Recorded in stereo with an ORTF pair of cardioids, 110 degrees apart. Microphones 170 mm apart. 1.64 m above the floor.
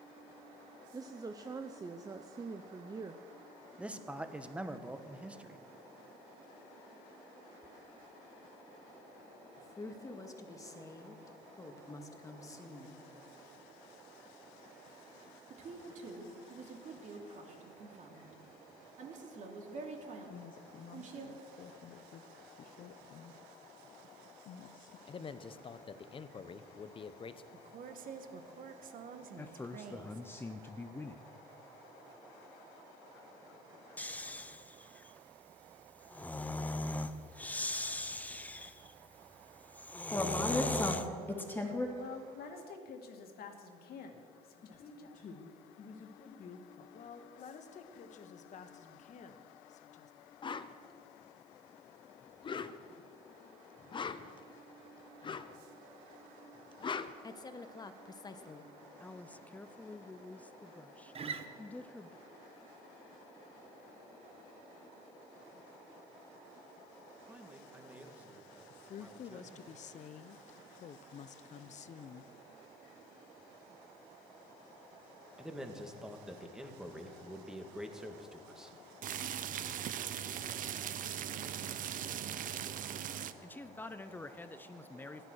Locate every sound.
0.9 s a woman speaking: 20° right, 0.7 m
3.8 s a man speaking: 5° right, 1.1 m
7.6 s a squeak: 30° left, 3 m
9.6 s a woman speaking: 20° left, 2.0 m
15.5 s a woman speaking: 50° right, 3 m
20.3 s a woman speaking: 55° left, 0.8 m
25.1 s a man speaking: 30° left, 0.9 m
27.5 s a woman speaking: 55° right, 1.5 m
29.4 s a man speaking: 15° left, 0.7 m
34.0 s snoring: 10° left, 0.8 m
40.1 s a woman speaking: 10° left, 2.5 m
42.0 s a woman speaking: 65° left, 2.5 m
44.6 s a woman speaking: 50° left, 1.9 m
46.9 s a woman speaking: 45° left, 1.7 m
50.4 s a whoosh: 30° left, 0.7 m
57.2 s a woman speaking: 25° left, 1.1 m
59.0 s a woman speaking: 10° left, 0.5 m
61.1 s a guitar: 35° right, 1.0 m
67.3 s a man speaking: 10° right, 2.0 m
68.7 s a woman speaking: 50° left, 0.6 m
75.4 s a man speaking: 5° right, 1.8 m
79.0 s boiling: 55° right, 0.7 m
83.4 s a man speaking: 10° left, 0.6 m